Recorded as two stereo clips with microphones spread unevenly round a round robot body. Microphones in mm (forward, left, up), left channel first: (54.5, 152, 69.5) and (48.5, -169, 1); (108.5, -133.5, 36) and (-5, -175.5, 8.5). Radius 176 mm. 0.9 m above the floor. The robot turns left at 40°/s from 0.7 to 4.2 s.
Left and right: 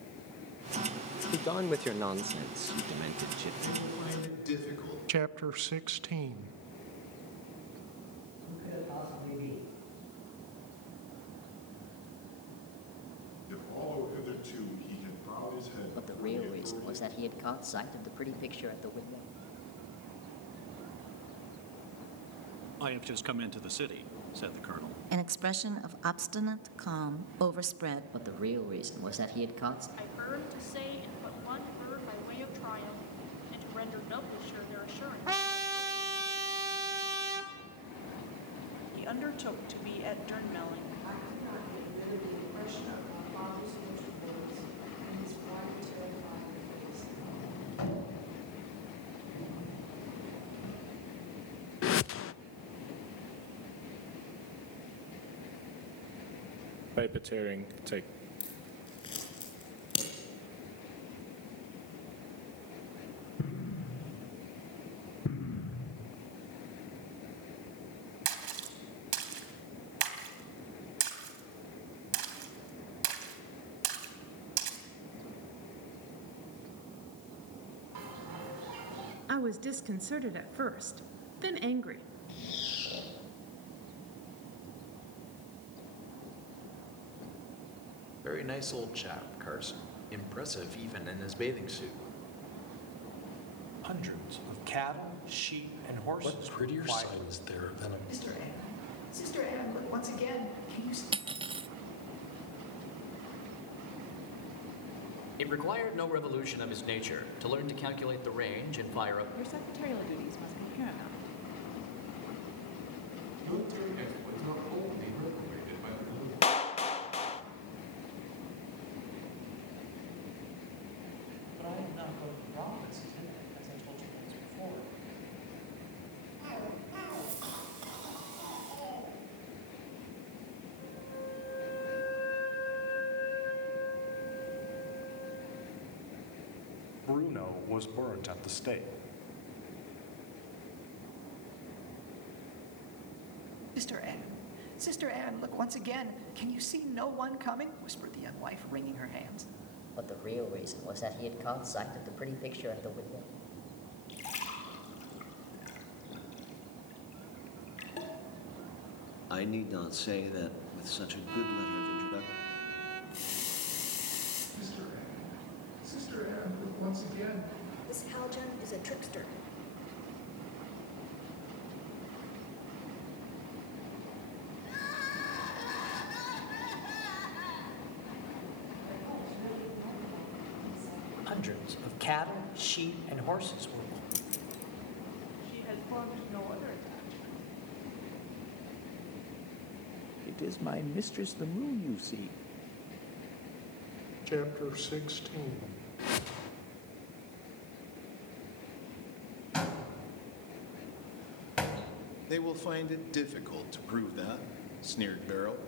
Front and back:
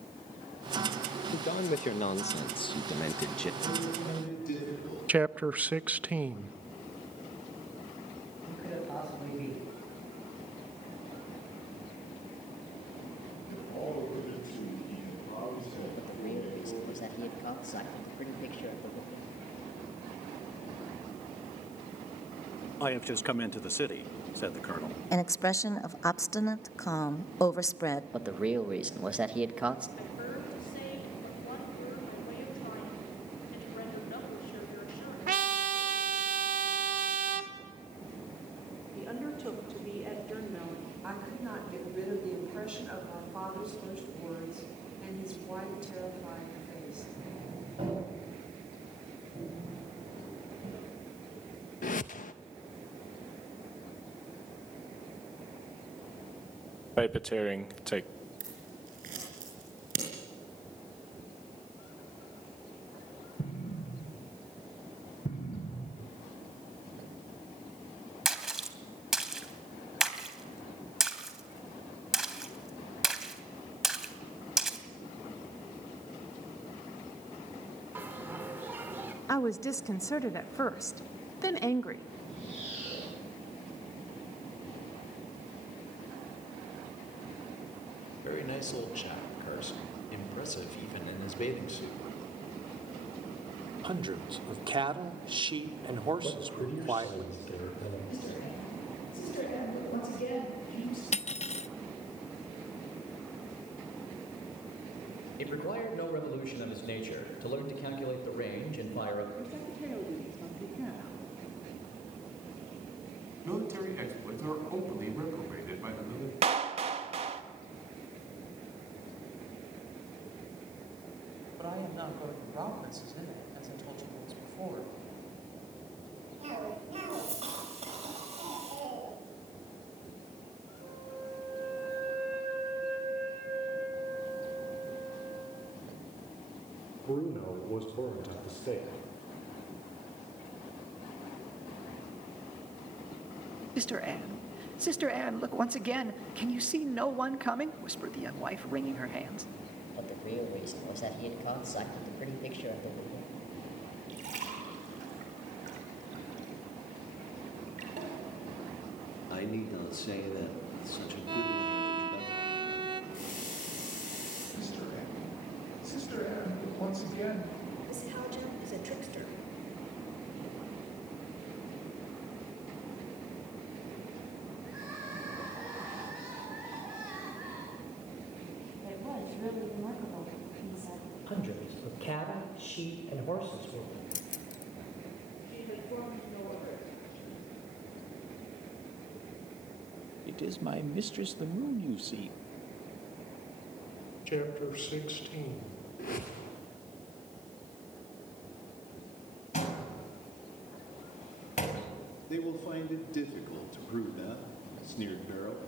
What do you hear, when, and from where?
1.3 s a man speaking: 10° left, 0.6 m; by 3.5 s 75° right, 0.6 m
3.6 s a man speaking: 80° left, 8 m; by 5.0 s 55° left, 8 m
5.1 s a man speaking: 85° right, 0.9 m
8.5 s a man speaking: 70° right, 7 m
13.5 s a man speaking: 40° left, 9.5 m
15.9 s a man speaking: 45° left, 1.7 m
22.8 s a man speaking: 60° right, 0.9 m
25.1 s a woman speaking: 55° right, 1.0 m
28.1 s a man speaking: 90° right, 1.4 m
30.0 s a woman speaking: 50° left, 3 m
35.3 s a trumpet: 175° right, 1.5 m
38.9 s a woman speaking: 115° left, 2.5 m
41.0 s a woman speaking: 80° right, 7.5 m
47.1 s a sliding door: 135° left, 6.5 m
51.8 s a whoosh: 30° left, 0.6 m
57.0 s tearing paper: 80° right, 0.6 m
58.4 s scissors: 165° left, 6 m
63.4 s an explosion: 45° left, 0.9 m
68.2 s a splash: 70° right, 3 m
78.0 s a bell: 85° right, 4 m
79.3 s a woman speaking: 55° right, 1.5 m
82.3 s a squeak: 90° left, 5.5 m
88.2 s a man speaking: 5° right, 3.5 m
93.8 s a man speaking: 110° right, 1.9 m
96.2 s a man speaking: 85° left, 2.5 m
98.1 s a man speaking: 60° left, 5 m
101.1 s cutlery clinking: 15° right, 0.8 m
105.4 s a man speaking: 65° left, 3 m
109.4 s a woman speaking: 115° left, 1.9 m
113.5 s a man speaking: 90° right, 9.5 m
116.4 s a clap: 165° left, 0.8 m
121.6 s a woman speaking: 105° right, 6.5 m
126.4 s a cough: 130° right, 5.5 m
130.8 s a flute: 150° left, 7.5 m
137.1 s a man speaking: 90° left, 2.5 m
143.8 s a man speaking: 80° right, 1.7 m
150.0 s a man speaking: 5° left, 3.5 m
154.1 s a splash: 160° left, 3 m
159.3 s a man speaking: 40° left, 2.5 m
161.3 s a violin: 125° right, 1.5 m
163.1 s a running tap: 50° left, 5.5 m
164.6 s a man speaking: 40° right, 6.5 m
167.9 s a woman speaking: 160° left, 3 m
174.7 s crying: 115° left, 4.5 m
178.8 s a woman speaking: 85° right, 6.5 m
181.3 s a man speaking: 90° left, 2.5 m
184.1 s keys jangling: 20° left, 1.2 m
185.4 s a woman speaking: 70° left, 2.5 m
190.3 s a man speaking: straight behind, 0.6 m
194.3 s a man speaking: 10° left, 3.5 m
196.0 s a whoosh: 65° left, 2.0 m
199.5 s a door slam: straight ahead, 5.5 m
202.3 s a man speaking: 70° left, 2.0 m